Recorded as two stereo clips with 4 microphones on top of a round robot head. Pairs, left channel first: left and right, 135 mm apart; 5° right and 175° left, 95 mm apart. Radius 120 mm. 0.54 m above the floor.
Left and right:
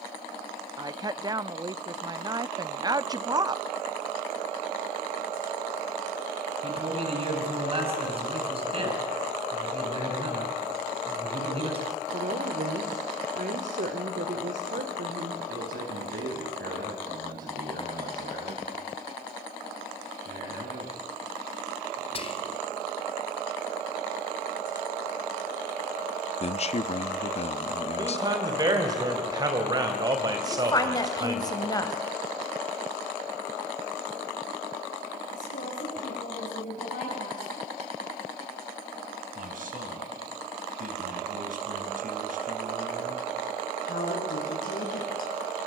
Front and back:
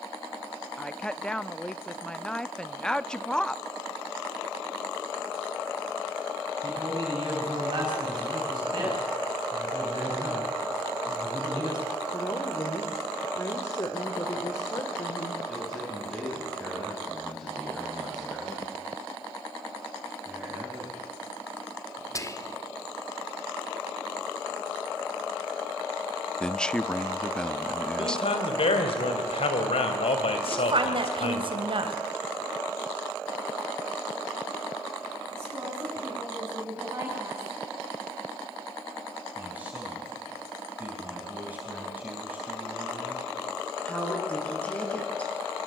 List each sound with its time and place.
0.8 s a woman speaking: 75° right, 0.6 m
6.6 s a man speaking: 135° right, 9 m
12.1 s a woman speaking: 65° right, 2.0 m
15.5 s a man speaking: 90° right, 9 m
20.2 s a man speaking: 105° right, 6 m
22.1 s whispering: 50° left, 2 m
26.4 s a man speaking: 75° left, 1.0 m
27.9 s a man speaking: 25° right, 3 m
30.4 s a woman speaking: 150° left, 3 m
35.4 s a woman speaking: 115° left, 7.5 m
39.4 s a man speaking: 105° right, 4 m
43.9 s a woman speaking: 75° left, 9.5 m